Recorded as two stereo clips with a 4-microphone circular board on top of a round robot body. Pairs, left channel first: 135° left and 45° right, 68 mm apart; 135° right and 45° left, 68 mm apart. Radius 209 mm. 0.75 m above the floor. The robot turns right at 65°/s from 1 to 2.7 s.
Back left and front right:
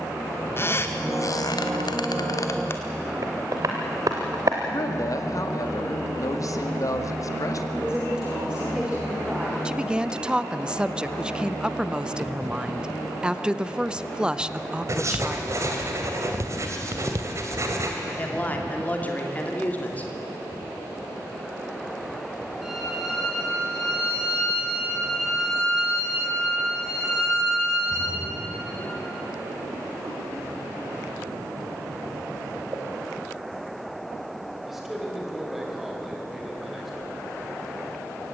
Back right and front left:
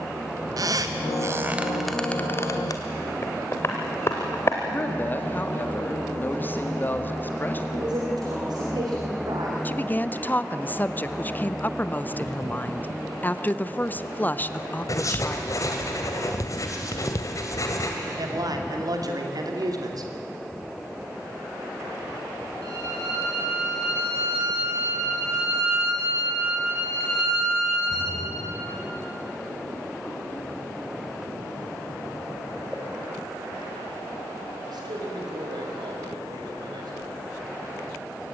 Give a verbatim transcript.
However, noticing Belle's expressions, She began to talk on the subject which came uppermost in her mind after the first flush of awkward shyness. And wine and luxury and amusements.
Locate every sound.
0.6 s a squeak: 80° left, 1.2 m; by 2.8 s 170° right, 1.2 m
3.2 s tapping: 80° right, 0.5 m
4.7 s a woman speaking: 165° left, 2.0 m
7.7 s a woman speaking: 35° left, 2.5 m
9.7 s a woman speaking: 110° right, 0.9 m
14.9 s writing: 90° right, 1.8 m
18.1 s a man speaking: 70° left, 2.5 m
22.6 s a violin: 45° left, 8 m
27.9 s a splash: 55° right, 4 m
34.7 s a man speaking: 40° left, 4.5 m